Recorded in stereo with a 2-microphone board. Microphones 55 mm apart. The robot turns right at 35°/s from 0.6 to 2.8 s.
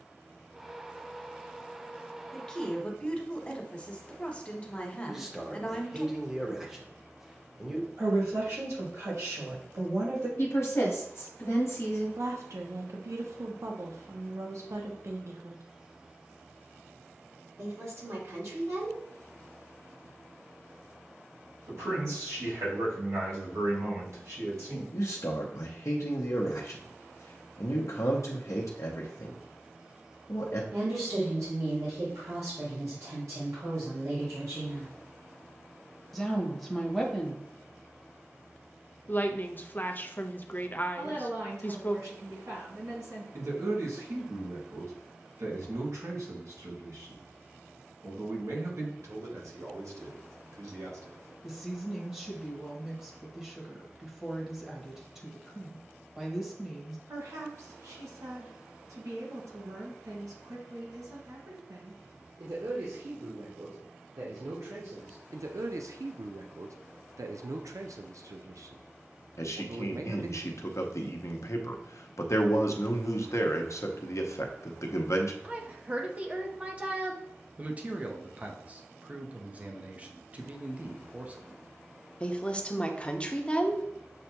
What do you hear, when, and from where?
2.3 s a woman speaking: 5° left (ahead or behind), 1.0 m; by 6.0 s 20° left (ahead or behind), 1.0 m
5.0 s a man speaking: 5° right (ahead or behind), 1.0 m
8.0 s a woman speaking: 65° right (ahead or behind), 2 m
10.4 s a woman speaking: 65° left (ahead or behind), 1.2 m
12.2 s a woman speaking: 65° right (ahead or behind), 0.6 m
17.6 s a woman speaking: 55° right (ahead or behind), 2.0 m
21.7 s a man speaking: 70° right (ahead or behind), 2 m
24.9 s a man speaking: 70° left (ahead or behind), 0.6 m
30.7 s a woman speaking: 75° right (ahead or behind), 1.5 m
36.1 s a woman speaking: 5° left (ahead or behind), 1.2 m
39.1 s a woman speaking: 40° left (ahead or behind), 0.5 m
41.0 s a woman speaking: 75° right (ahead or behind), 2 m
43.3 s a man speaking: 70° right (ahead or behind), 1.7 m
49.0 s a man speaking: 75° right (ahead or behind), 1.3 m
51.4 s a woman speaking: 10° right (ahead or behind), 1.3 m
57.1 s a woman speaking: 75° right (ahead or behind), 1.6 m
62.4 s a man speaking: 80° right, 0.9 m
65.3 s a man speaking: 85° right, 0.5 m
69.4 s a man speaking: 65° left (ahead or behind), 0.6 m
75.4 s a woman speaking: 20° right (ahead or behind), 0.8 m
77.6 s a man speaking: 25° right (ahead or behind), 0.7 m
82.2 s a woman speaking: 20° left (ahead or behind), 0.6 m